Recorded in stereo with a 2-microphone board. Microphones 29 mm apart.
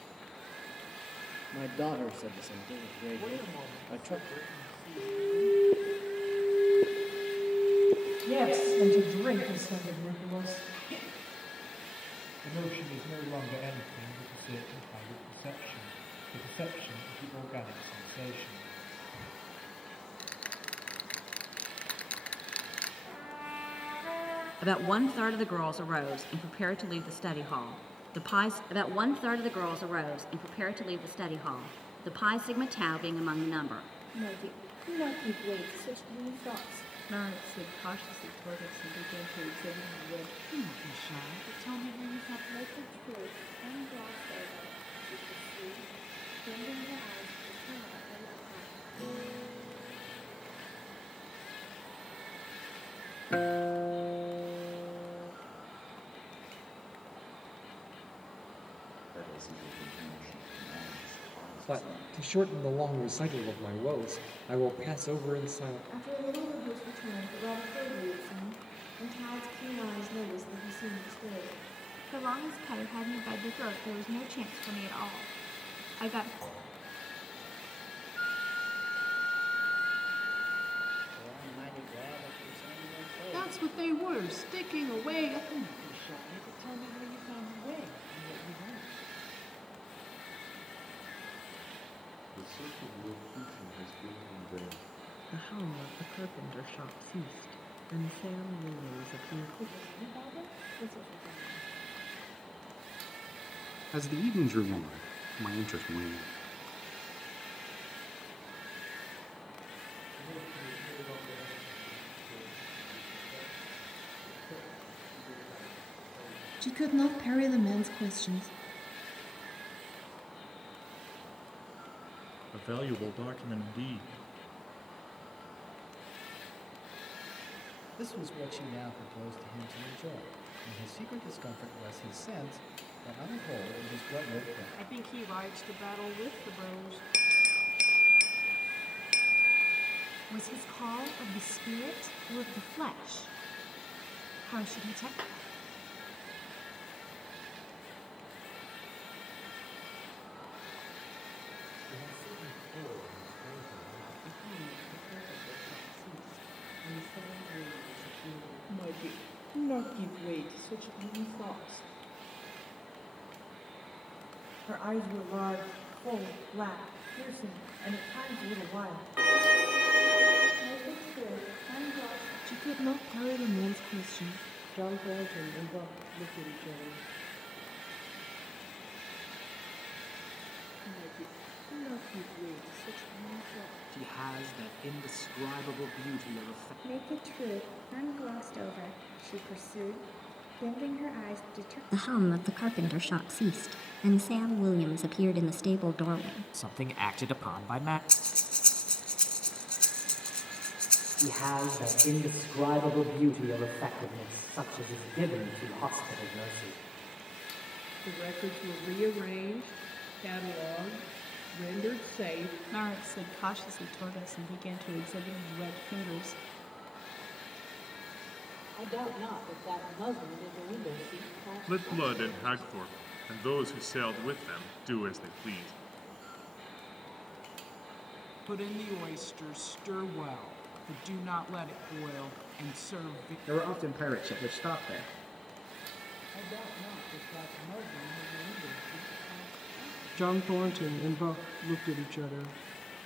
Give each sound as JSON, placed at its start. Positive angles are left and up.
{"t": 1.5, "sound": "a man speaking", "side_deg": -25, "distance_m": 2.5}
{"t": 3.2, "sound": "a man speaking", "side_deg": -5, "distance_m": 4.5}
{"t": 5.0, "sound": "an alarm", "side_deg": 10, "distance_m": 2.5}
{"t": 8.3, "sound": "a woman speaking", "side_deg": -75, "distance_m": 6.5}
{"t": 10.7, "sound": "a gasp", "side_deg": 40, "distance_m": 7.5}
{"t": 12.4, "sound": "a man speaking", "side_deg": 60, "distance_m": 4.0}
{"t": 19.1, "sound": "ticking", "side_deg": 50, "distance_m": 0.9}
{"t": 23.1, "sound": "a trumpet", "side_deg": -65, "distance_m": 3.0}
{"t": 24.6, "sound": "a woman speaking", "side_deg": 30, "distance_m": 1.3}
{"t": 28.7, "sound": "a woman speaking", "side_deg": -40, "distance_m": 1.5}
{"t": 34.1, "sound": "a woman speaking", "side_deg": -75, "distance_m": 4.0}
{"t": 37.1, "sound": "a woman speaking", "side_deg": -45, "distance_m": 1.6}
{"t": 40.5, "sound": "a woman speaking", "side_deg": 5, "distance_m": 1.3}
{"t": 42.5, "sound": "a woman speaking", "side_deg": -80, "distance_m": 9.0}
{"t": 48.9, "sound": "a guitar", "side_deg": 5, "distance_m": 4.5}
{"t": 53.3, "sound": "a guitar", "side_deg": 55, "distance_m": 1.0}
{"t": 59.1, "sound": "a man speaking", "side_deg": 35, "distance_m": 7.0}
{"t": 61.7, "sound": "a man speaking", "side_deg": -35, "distance_m": 3.0}
{"t": 65.9, "sound": "a woman speaking", "side_deg": -5, "distance_m": 6.5}
{"t": 72.1, "sound": "a woman speaking", "side_deg": -40, "distance_m": 1.5}
{"t": 76.4, "sound": "a clunk", "side_deg": -10, "distance_m": 9.0}
{"t": 78.2, "sound": "a flute", "side_deg": 40, "distance_m": 0.8}
{"t": 81.2, "sound": "a man speaking", "side_deg": -15, "distance_m": 3.0}
{"t": 83.3, "sound": "a woman speaking", "side_deg": -15, "distance_m": 1.7}
{"t": 85.5, "sound": "a woman speaking", "side_deg": -60, "distance_m": 3.5}
{"t": 92.3, "sound": "a man speaking", "side_deg": -30, "distance_m": 5.0}
{"t": 95.3, "sound": "a woman speaking", "side_deg": 45, "distance_m": 1.6}
{"t": 99.6, "sound": "a woman speaking", "side_deg": -75, "distance_m": 6.0}
{"t": 103.9, "sound": "a man speaking", "side_deg": 10, "distance_m": 1.1}
{"t": 110.2, "sound": "a man speaking", "side_deg": 20, "distance_m": 10.0}
{"t": 116.6, "sound": "a woman speaking", "side_deg": 30, "distance_m": 2.0}
{"t": 122.5, "sound": "a man speaking", "side_deg": 0, "distance_m": 1.9}
{"t": 128.0, "sound": "a man speaking", "side_deg": -10, "distance_m": 3.0}
{"t": 134.8, "sound": "a woman speaking", "side_deg": 20, "distance_m": 1.4}
{"t": 137.1, "sound": "a bell", "side_deg": -30, "distance_m": 1.0}
{"t": 140.3, "sound": "a woman speaking", "side_deg": 25, "distance_m": 1.3}
{"t": 145.2, "sound": "a snare drum", "side_deg": -50, "distance_m": 2.5}
{"t": 151.9, "sound": "a man speaking", "side_deg": -75, "distance_m": 9.0}
{"t": 154.2, "sound": "a woman speaking", "side_deg": -15, "distance_m": 7.0}
{"t": 158.7, "sound": "a woman speaking", "side_deg": 40, "distance_m": 4.0}
{"t": 164.7, "sound": "a woman speaking", "side_deg": -80, "distance_m": 6.5}
{"t": 169.2, "sound": "a violin", "side_deg": -80, "distance_m": 6.0}
{"t": 170.6, "sound": "a woman speaking", "side_deg": -45, "distance_m": 9.5}
{"t": 172.5, "sound": "a woman speaking", "side_deg": 25, "distance_m": 1.3}
{"t": 174.8, "sound": "a woman speaking", "side_deg": -35, "distance_m": 3.0}
{"t": 180.8, "sound": "a woman speaking", "side_deg": 15, "distance_m": 2.0}
{"t": 183.9, "sound": "a man speaking", "side_deg": 30, "distance_m": 1.4}
{"t": 186.8, "sound": "a woman speaking", "side_deg": -20, "distance_m": 3.0}
{"t": 191.9, "sound": "a woman speaking", "side_deg": 5, "distance_m": 1.4}
{"t": 196.5, "sound": "a man speaking", "side_deg": 5, "distance_m": 1.0}
{"t": 198.1, "sound": "breathing", "side_deg": 35, "distance_m": 1.3}
{"t": 201.2, "sound": "a man speaking", "side_deg": -65, "distance_m": 9.0}
{"t": 208.1, "sound": "a woman speaking", "side_deg": 45, "distance_m": 2.5}
{"t": 212.7, "sound": "a woman speaking", "side_deg": 30, "distance_m": 1.3}
{"t": 218.8, "sound": "a woman speaking", "side_deg": -35, "distance_m": 5.5}
{"t": 221.7, "sound": "a man speaking", "side_deg": 15, "distance_m": 1.4}
{"t": 228.5, "sound": "a woman speaking", "side_deg": -10, "distance_m": 1.4}
{"t": 233.5, "sound": "a man speaking", "side_deg": -35, "distance_m": 1.4}
{"t": 236.3, "sound": "a woman speaking", "side_deg": 25, "distance_m": 4.5}
{"t": 240.2, "sound": "a woman speaking", "side_deg": -15, "distance_m": 1.0}